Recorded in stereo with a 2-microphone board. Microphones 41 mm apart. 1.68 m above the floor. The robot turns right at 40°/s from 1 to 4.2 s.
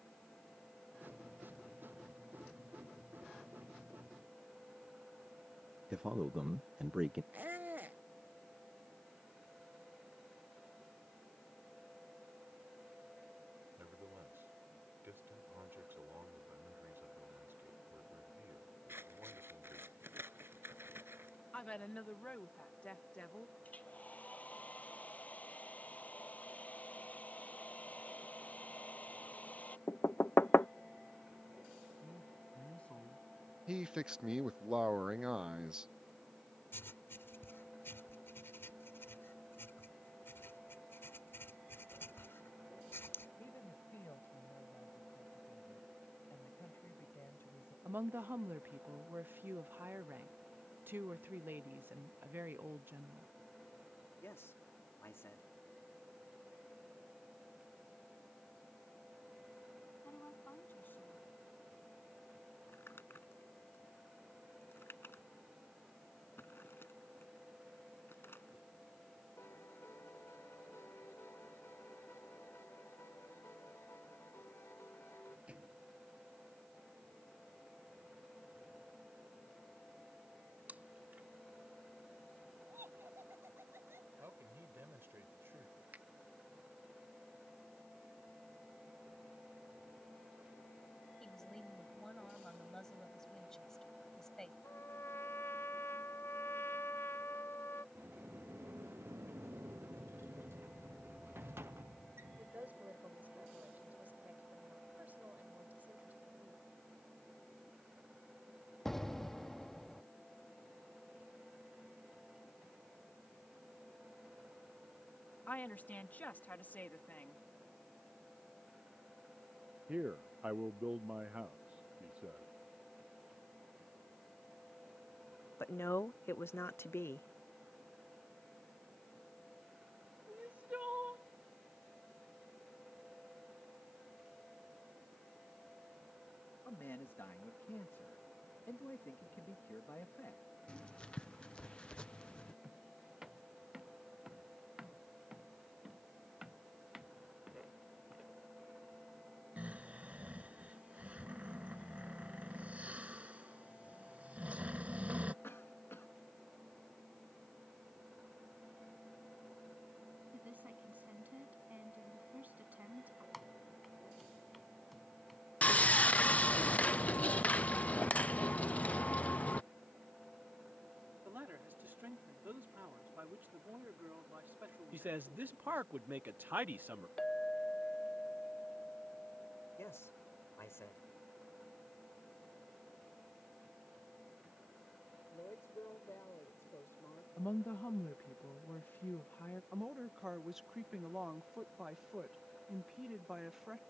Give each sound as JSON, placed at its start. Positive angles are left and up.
{"t": 5.9, "sound": "a man speaking", "side_deg": -25}
{"t": 7.3, "sound": "a squeak", "side_deg": -50}
{"t": 13.8, "sound": "a man speaking", "side_deg": -65}
{"t": 18.9, "sound": "scissors", "side_deg": -70}
{"t": 21.5, "sound": "a woman speaking", "side_deg": 25}
{"t": 23.6, "sound": "a hair dryer", "side_deg": 40}
{"t": 29.9, "sound": "knocking", "side_deg": 60}
{"t": 32.0, "sound": "a man speaking", "side_deg": 30}
{"t": 33.7, "sound": "a man speaking", "side_deg": -20}
{"t": 36.7, "sound": "writing", "side_deg": 65}
{"t": 43.4, "sound": "a woman speaking", "side_deg": 65}
{"t": 47.9, "sound": "a woman speaking", "side_deg": -55}
{"t": 54.2, "sound": "a man speaking", "side_deg": 80}
{"t": 60.0, "sound": "a woman speaking", "side_deg": 50}
{"t": 62.7, "sound": "crumpling", "side_deg": 65}
{"t": 69.4, "sound": "a piano", "side_deg": 80}
{"t": 75.5, "sound": "a thud", "side_deg": -30}
{"t": 80.7, "sound": "chewing", "side_deg": -45}
{"t": 82.7, "sound": "laughter", "side_deg": -80}
{"t": 84.2, "sound": "a man speaking", "side_deg": -70}
{"t": 85.9, "sound": "a finger snap", "side_deg": -50}
{"t": 91.2, "sound": "a woman speaking", "side_deg": 10}
{"t": 94.6, "sound": "a trumpet", "side_deg": 80}
{"t": 98.0, "sound": "a sliding door", "side_deg": -75}
{"t": 102.4, "sound": "a woman speaking", "side_deg": -45}
{"t": 108.8, "sound": "an explosion", "side_deg": 10}
{"t": 115.5, "sound": "a woman speaking", "side_deg": 45}
{"t": 119.9, "sound": "a man speaking", "side_deg": -35}
{"t": 125.6, "sound": "a woman speaking", "side_deg": 80}
{"t": 130.3, "sound": "crying", "side_deg": -40}
{"t": 136.7, "sound": "a man speaking", "side_deg": 60}
{"t": 140.7, "sound": "writing", "side_deg": 25}
{"t": 142.6, "sound": "footsteps", "side_deg": -15}
{"t": 149.6, "sound": "snoring", "side_deg": -35}
{"t": 155.4, "sound": "a cough", "side_deg": 75}
{"t": 160.3, "sound": "a woman speaking", "side_deg": -45}
{"t": 163.3, "sound": "typing on a keyboard", "side_deg": 0}
{"t": 165.6, "sound": "sawing", "side_deg": 40}
{"t": 171.2, "sound": "a man speaking", "side_deg": -55}
{"t": 174.9, "sound": "a man speaking", "side_deg": -50}
{"t": 177.2, "sound": "a clink", "side_deg": 20}
{"t": 179.8, "sound": "a man speaking", "side_deg": 85}
{"t": 185.3, "sound": "a woman speaking", "side_deg": 85}
{"t": 187.4, "sound": "a woman speaking", "side_deg": 60}
{"t": 189.7, "sound": "a woman speaking", "side_deg": -10}